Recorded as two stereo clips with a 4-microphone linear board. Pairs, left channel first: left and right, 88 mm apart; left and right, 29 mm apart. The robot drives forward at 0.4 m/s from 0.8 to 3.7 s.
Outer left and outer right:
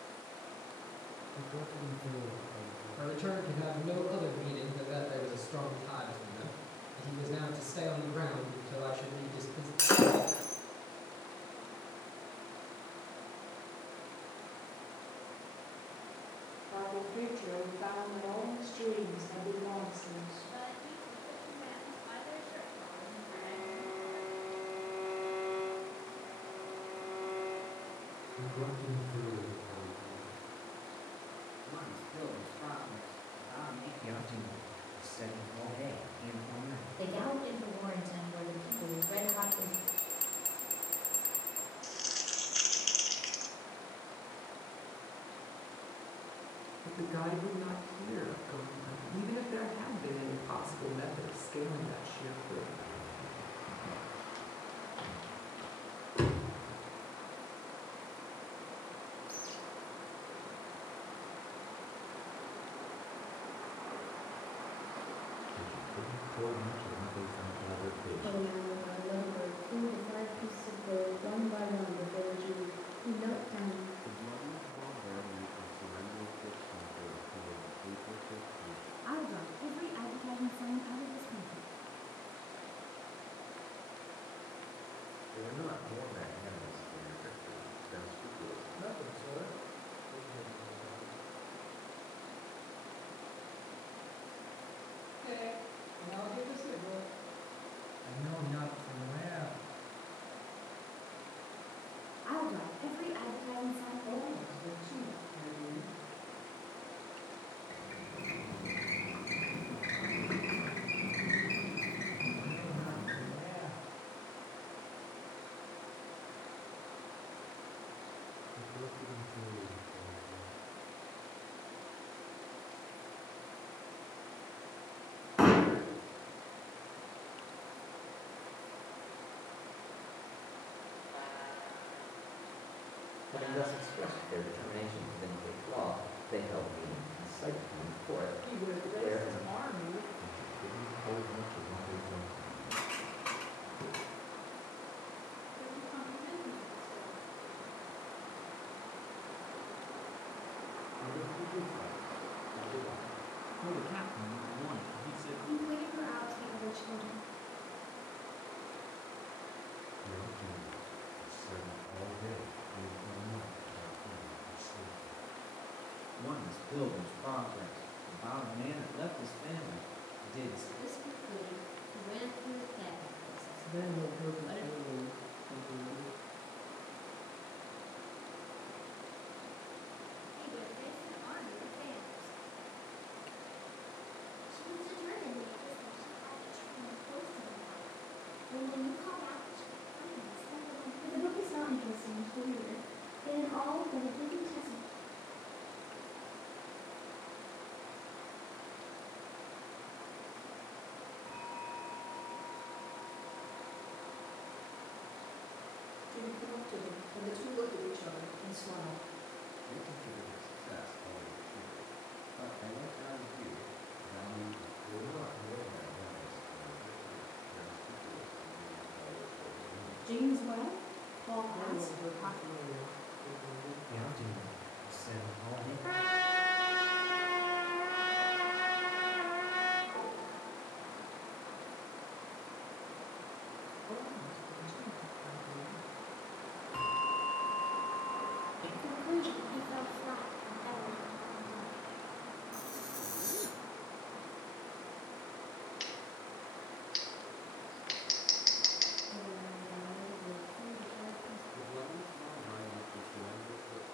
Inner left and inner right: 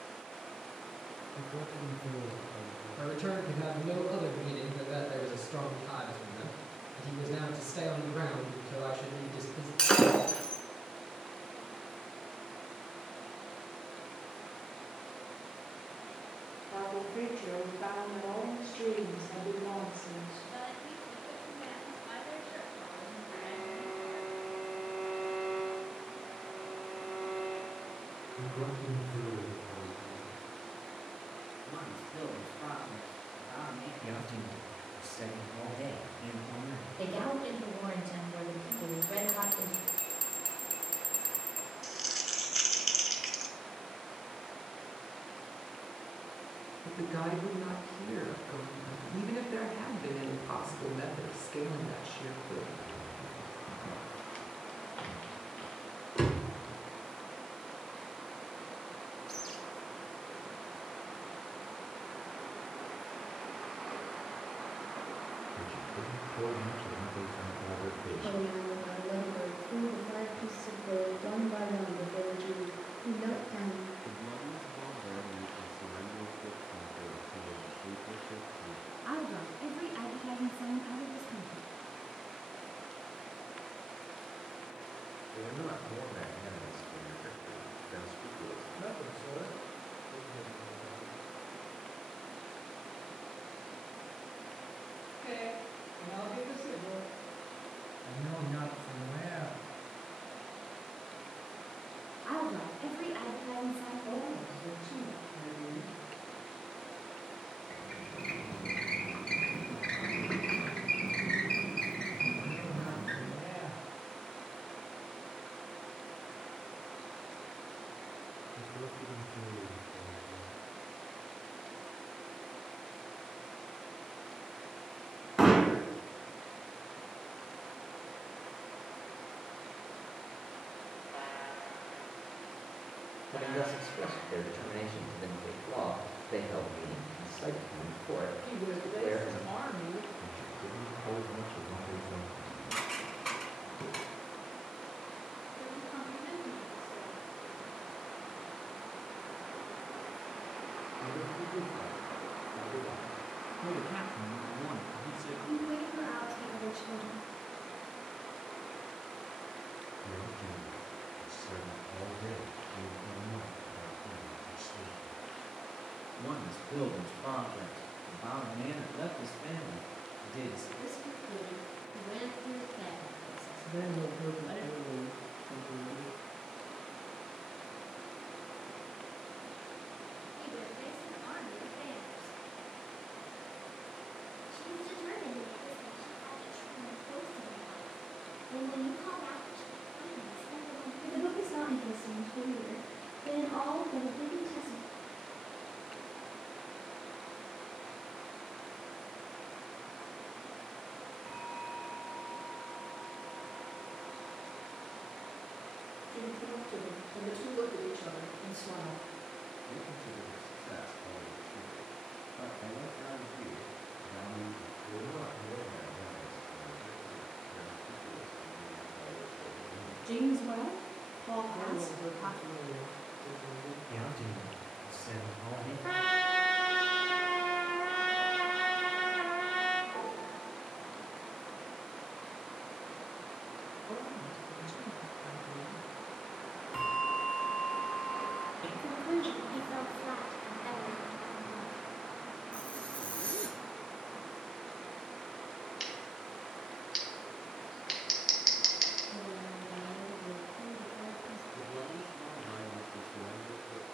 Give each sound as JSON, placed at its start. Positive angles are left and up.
{"t": 1.4, "sound": "a man speaking", "side_deg": 10, "distance_m": 3.5}
{"t": 3.0, "sound": "a man speaking", "side_deg": 5, "distance_m": 1.5}
{"t": 9.8, "sound": "breaking glass", "side_deg": 35, "distance_m": 0.7}
{"t": 16.7, "sound": "a woman speaking", "side_deg": 50, "distance_m": 1.7}
{"t": 20.4, "sound": "a woman speaking", "side_deg": 35, "distance_m": 2.5}
{"t": 23.3, "sound": "a violin", "side_deg": 15, "distance_m": 1.3}
{"t": 28.4, "sound": "a man speaking", "side_deg": 45, "distance_m": 3.5}
{"t": 31.7, "sound": "a man speaking", "side_deg": 50, "distance_m": 3.0}
{"t": 34.0, "sound": "a man speaking", "side_deg": 10, "distance_m": 1.7}
{"t": 37.0, "sound": "a woman speaking", "side_deg": 45, "distance_m": 3.5}
{"t": 38.7, "sound": "a bell", "side_deg": 0, "distance_m": 0.8}
{"t": 41.8, "sound": "crumpling", "side_deg": 0, "distance_m": 0.7}
{"t": 46.9, "sound": "a woman speaking", "side_deg": 25, "distance_m": 1.4}
{"t": 52.8, "sound": "footsteps", "side_deg": 20, "distance_m": 2.0}
{"t": 56.1, "sound": "a door slam", "side_deg": 20, "distance_m": 1.1}
{"t": 59.3, "sound": "a bird", "side_deg": 20, "distance_m": 1.1}
{"t": 65.6, "sound": "a man speaking", "side_deg": 30, "distance_m": 1.1}
{"t": 68.2, "sound": "a woman speaking", "side_deg": 20, "distance_m": 2.5}
{"t": 74.0, "sound": "a man speaking", "side_deg": -10, "distance_m": 1.1}
{"t": 79.0, "sound": "a woman speaking", "side_deg": -20, "distance_m": 1.2}
{"t": 85.3, "sound": "a man speaking", "side_deg": 15, "distance_m": 1.6}
{"t": 88.7, "sound": "a man speaking", "side_deg": 20, "distance_m": 3.5}
{"t": 95.2, "sound": "a woman speaking", "side_deg": 55, "distance_m": 2.5}
{"t": 98.0, "sound": "a man speaking", "side_deg": -5, "distance_m": 1.5}
{"t": 102.2, "sound": "a woman speaking", "side_deg": 25, "distance_m": 2.0}
{"t": 104.0, "sound": "a woman speaking", "side_deg": 35, "distance_m": 3.5}
{"t": 107.7, "sound": "a squeak", "side_deg": 35, "distance_m": 0.6}
{"t": 112.3, "sound": "a man speaking", "side_deg": 30, "distance_m": 3.0}
{"t": 118.5, "sound": "a man speaking", "side_deg": 30, "distance_m": 1.3}
{"t": 125.4, "sound": "hammering", "side_deg": -5, "distance_m": 1.0}
{"t": 131.1, "sound": "a buzzer", "side_deg": 70, "distance_m": 1.0}
{"t": 133.3, "sound": "a man speaking", "side_deg": 30, "distance_m": 2.0}
{"t": 138.4, "sound": "a woman speaking", "side_deg": 55, "distance_m": 3.0}
{"t": 140.2, "sound": "a man speaking", "side_deg": 30, "distance_m": 1.6}
{"t": 142.3, "sound": "dishes clattering", "side_deg": 15, "distance_m": 1.0}
{"t": 145.6, "sound": "a woman speaking", "side_deg": 45, "distance_m": 2.5}
{"t": 151.0, "sound": "a man speaking", "side_deg": 45, "distance_m": 1.8}
{"t": 153.6, "sound": "a man speaking", "side_deg": 0, "distance_m": 1.3}
{"t": 155.5, "sound": "a woman speaking", "side_deg": 0, "distance_m": 1.6}
{"t": 160.0, "sound": "a man speaking", "side_deg": 25, "distance_m": 1.3}
{"t": 166.2, "sound": "a man speaking", "side_deg": 10, "distance_m": 3.0}
{"t": 170.8, "sound": "a woman speaking", "side_deg": -5, "distance_m": 1.9}
{"t": 173.7, "sound": "a woman speaking", "side_deg": 5, "distance_m": 2.0}
{"t": 180.4, "sound": "a woman speaking", "side_deg": 20, "distance_m": 1.5}
{"t": 184.5, "sound": "a woman speaking", "side_deg": 35, "distance_m": 1.7}
{"t": 191.0, "sound": "a woman speaking", "side_deg": 15, "distance_m": 3.5}
{"t": 201.3, "sound": "a bell", "side_deg": 30, "distance_m": 3.5}
{"t": 206.1, "sound": "a woman speaking", "side_deg": 60, "distance_m": 2.5}
{"t": 209.7, "sound": "a man speaking", "side_deg": -10, "distance_m": 1.7}
{"t": 214.8, "sound": "a man speaking", "side_deg": 55, "distance_m": 2.5}
{"t": 220.1, "sound": "a woman speaking", "side_deg": 15, "distance_m": 3.0}
{"t": 221.5, "sound": "a woman speaking", "side_deg": 65, "distance_m": 2.5}
{"t": 223.9, "sound": "a man speaking", "side_deg": 40, "distance_m": 2.5}
{"t": 225.8, "sound": "a trumpet", "side_deg": 40, "distance_m": 0.8}
{"t": 229.9, "sound": "a piano", "side_deg": 35, "distance_m": 3.0}
{"t": 233.9, "sound": "a woman speaking", "side_deg": 20, "distance_m": 1.0}
{"t": 236.7, "sound": "a bell", "side_deg": 10, "distance_m": 1.2}
{"t": 238.6, "sound": "a woman speaking", "side_deg": 45, "distance_m": 2.0}
{"t": 242.5, "sound": "a zipper", "side_deg": 55, "distance_m": 0.6}
{"t": 245.8, "sound": "scissors", "side_deg": 0, "distance_m": 1.6}
{"t": 249.1, "sound": "a woman speaking", "side_deg": 10, "distance_m": 1.5}
{"t": 251.5, "sound": "a man speaking", "side_deg": 10, "distance_m": 1.7}